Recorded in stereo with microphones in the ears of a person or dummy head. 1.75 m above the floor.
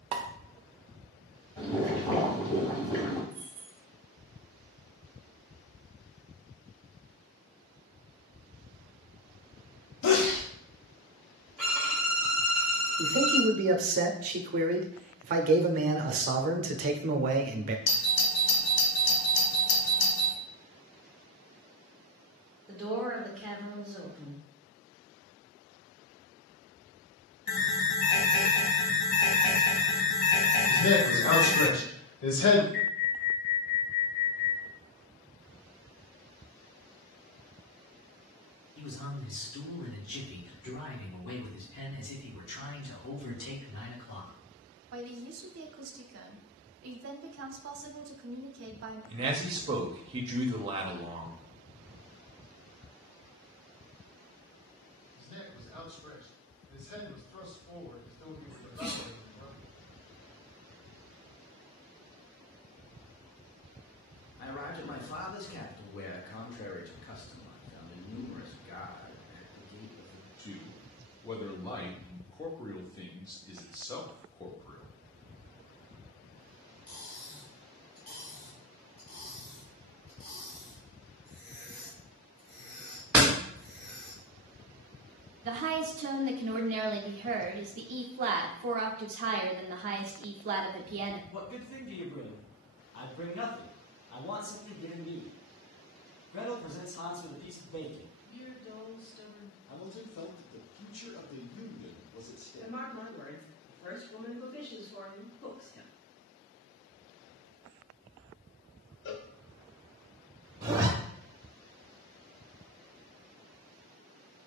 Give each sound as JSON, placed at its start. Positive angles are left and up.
{"t": 0.1, "sound": "a pop", "side_deg": -35, "distance_m": 0.5}
{"t": 1.6, "sound": "boiling", "side_deg": 20, "distance_m": 1.6}
{"t": 3.3, "sound": "keys jangling", "side_deg": -30, "distance_m": 0.7}
{"t": 10.0, "sound": "a sneeze", "side_deg": 65, "distance_m": 0.5}
{"t": 11.6, "sound": "a violin", "side_deg": 5, "distance_m": 0.9}
{"t": 13.0, "sound": "a man speaking", "side_deg": -50, "distance_m": 0.6}
{"t": 17.9, "sound": "a doorbell", "side_deg": 80, "distance_m": 1.1}
{"t": 22.7, "sound": "a woman speaking", "side_deg": -5, "distance_m": 0.8}
{"t": 27.5, "sound": "an alarm", "side_deg": 45, "distance_m": 0.6}
{"t": 30.7, "sound": "a man speaking", "side_deg": 70, "distance_m": 1.3}
{"t": 32.7, "sound": "an alarm", "side_deg": 50, "distance_m": 1.8}
{"t": 38.8, "sound": "a man speaking", "side_deg": 80, "distance_m": 2.0}
{"t": 44.9, "sound": "a woman speaking", "side_deg": -70, "distance_m": 0.7}
{"t": 49.1, "sound": "a man speaking", "side_deg": -30, "distance_m": 0.7}
{"t": 55.1, "sound": "a man speaking", "side_deg": 30, "distance_m": 1.5}
{"t": 58.5, "sound": "a sneeze", "side_deg": 55, "distance_m": 1.3}
{"t": 64.4, "sound": "a man speaking", "side_deg": 55, "distance_m": 0.7}
{"t": 70.4, "sound": "a man speaking", "side_deg": 20, "distance_m": 0.8}
{"t": 76.9, "sound": "cutlery clinking", "side_deg": 40, "distance_m": 1.2}
{"t": 83.1, "sound": "a door slam", "side_deg": -10, "distance_m": 1.5}
{"t": 85.5, "sound": "a woman speaking", "side_deg": -45, "distance_m": 0.5}
{"t": 91.3, "sound": "a man speaking", "side_deg": 65, "distance_m": 1.9}
{"t": 98.2, "sound": "a woman speaking", "side_deg": 55, "distance_m": 1.1}
{"t": 99.7, "sound": "a man speaking", "side_deg": 75, "distance_m": 1.5}
{"t": 102.6, "sound": "a woman speaking", "side_deg": 45, "distance_m": 1.4}
{"t": 109.0, "sound": "a cowbell", "side_deg": 55, "distance_m": 0.5}
{"t": 110.6, "sound": "a zipper", "side_deg": -20, "distance_m": 0.8}